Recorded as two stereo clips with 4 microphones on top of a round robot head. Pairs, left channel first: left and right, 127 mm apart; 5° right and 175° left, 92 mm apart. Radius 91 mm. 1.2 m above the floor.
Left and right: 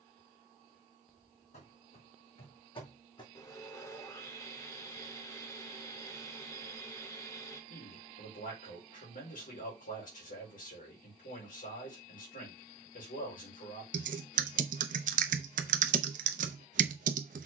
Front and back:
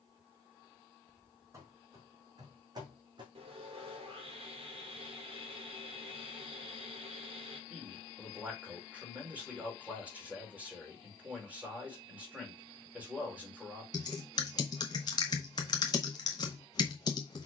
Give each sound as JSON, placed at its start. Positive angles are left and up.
{"t": 1.5, "sound": "running footsteps", "azimuth_deg": 120, "distance_m": 3.5}
{"t": 3.4, "sound": "sawing", "azimuth_deg": 155, "distance_m": 2.0}
{"t": 7.7, "sound": "a man speaking", "azimuth_deg": 100, "distance_m": 4.5}
{"t": 13.9, "sound": "typing on a keyboard", "azimuth_deg": -70, "distance_m": 0.5}